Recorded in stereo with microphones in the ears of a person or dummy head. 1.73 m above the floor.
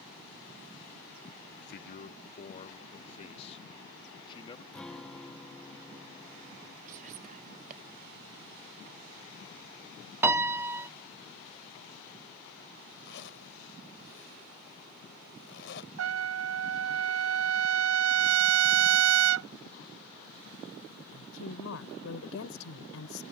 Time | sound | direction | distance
1.5 | a man speaking | 60° left (ahead or behind) | ?
4.7 | a guitar | centre (ahead or behind) | ?
6.9 | whispering | 45° right (ahead or behind) | ?
10.2 | a piano | 10° right (ahead or behind) | ?
13.0 | a zipper | 65° left (ahead or behind) | ?
16.0 | a trumpet | 70° right (ahead or behind) | ?
21.1 | a woman speaking | 70° left (ahead or behind) | ?